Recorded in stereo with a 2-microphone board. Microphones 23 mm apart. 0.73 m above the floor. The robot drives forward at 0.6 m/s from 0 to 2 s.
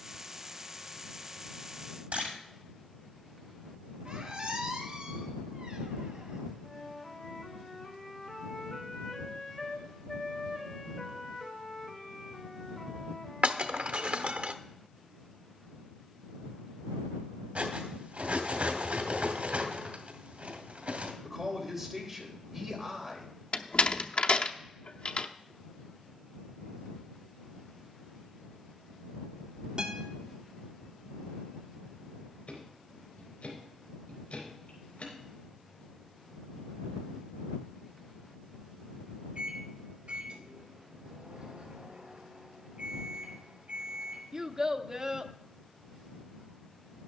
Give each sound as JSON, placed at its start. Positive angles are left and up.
{"t": 2.1, "sound": "a camera shutter", "side_deg": -75, "distance_m": 5.5}
{"t": 4.0, "sound": "a squeak", "side_deg": -45, "distance_m": 3.5}
{"t": 6.6, "sound": "a flute", "side_deg": 10, "distance_m": 3.0}
{"t": 13.4, "sound": "breaking glass", "side_deg": -80, "distance_m": 1.0}
{"t": 17.6, "sound": "cutlery clinking", "side_deg": -85, "distance_m": 2.5}
{"t": 21.2, "sound": "a man speaking", "side_deg": -15, "distance_m": 3.5}
{"t": 23.5, "sound": "a door slam", "side_deg": 55, "distance_m": 0.7}
{"t": 29.8, "sound": "a guitar", "side_deg": -45, "distance_m": 2.0}
{"t": 32.5, "sound": "ticking", "side_deg": 65, "distance_m": 4.0}
{"t": 39.4, "sound": "a microwave", "side_deg": -65, "distance_m": 3.0}
{"t": 44.3, "sound": "a child speaking", "side_deg": -25, "distance_m": 0.9}